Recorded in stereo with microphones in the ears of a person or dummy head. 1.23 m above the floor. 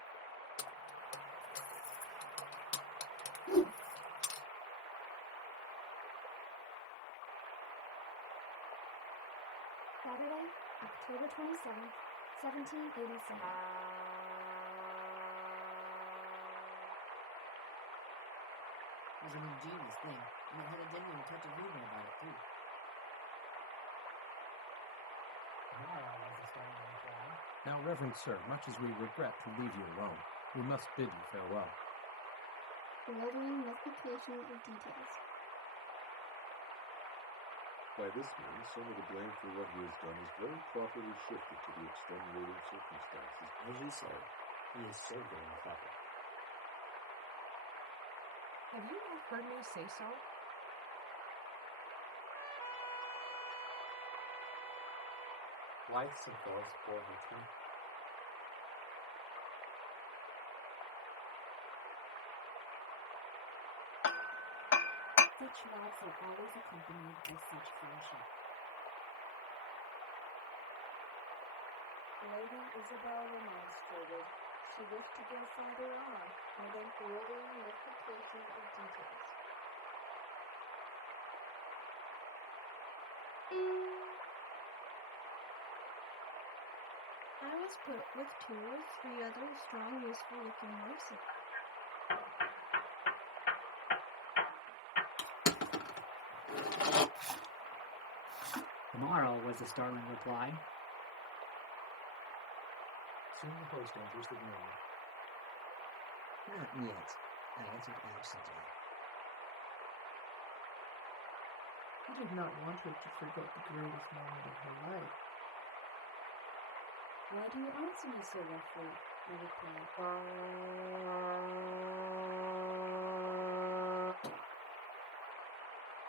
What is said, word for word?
Saturday, October twenty-seventh, seventeen eighty-seven. It was an ingenious thing, and it had a genuine touch of humor about it, too. Now, Reverend Sir, much as we regret to leave you alone, we must bid you farewell. Bewildering multiplication of details. By this means, some of the blame for what he has done is very properly shifted to the extenuating circumstances. As you say, he is so very clever. Have you not heard me say so? Life's a force for him. Such vows are always accompanied by such friendship. Lady Isabel remonstrated. She wished to go farther on, and then bewildering multiplication of details. I was put with two or three other strong, useful-looking horses. Tomorrow, was the startling reply. Soon the host enters the room. Not yet, I answered absently. I did not want her to forget the greatest moment of her life. Why do you answer me so roughly? I replied.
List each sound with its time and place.
0.6 s keys jangling: 60° left (ahead or behind), 0.6 m
3.5 s a whoosh: 80° left, 1.7 m
10.0 s a woman speaking: 75° left (ahead or behind), 1.6 m
13.4 s a trumpet: 10° left (ahead or behind), 1.1 m
19.2 s a man speaking: 60° left (ahead or behind), 1.2 m
25.7 s a man speaking: 70° left (ahead or behind), 1.6 m
27.6 s a man speaking: 75° left (ahead or behind), 0.5 m
33.1 s a woman speaking: 80° left, 2.0 m
38.0 s a man speaking: 55° left (ahead or behind), 0.9 m
43.6 s a man speaking: 35° left (ahead or behind), 1.1 m
48.7 s a woman speaking: 75° right (ahead or behind), 0.7 m
52.3 s a trumpet: 10° left (ahead or behind), 0.7 m
55.9 s a man speaking: 65° left (ahead or behind), 1.5 m
64.0 s hammering: 55° left (ahead or behind), 0.6 m
65.4 s a woman speaking: 85° left, 1.5 m
67.2 s a finger snap: 20° left (ahead or behind), 1.1 m
72.2 s a woman speaking: 80° left, 2 m
77.0 s a woman speaking: 15° left (ahead or behind), 1.0 m
83.5 s a piano: 50° left (ahead or behind), 1.5 m
87.4 s a woman speaking: 45° left (ahead or behind), 1.0 m
91.3 s hammering: 50° left (ahead or behind), 1.6 m
95.2 s crushing: 75° left (ahead or behind), 1.2 m
97.2 s a splash: 5° left (ahead or behind), 0.7 m
98.9 s a man speaking: 60° left (ahead or behind), 0.9 m
103.3 s a man speaking: 65° left (ahead or behind), 1.0 m
106.5 s a man speaking: 15° right (ahead or behind), 0.6 m
112.1 s a woman speaking: 60° left (ahead or behind), 1.1 m
117.3 s a woman speaking: 85° left, 2.0 m
120.0 s a trumpet: 10° left (ahead or behind), 0.8 m
124.2 s a microwave: 55° left (ahead or behind), 1.7 m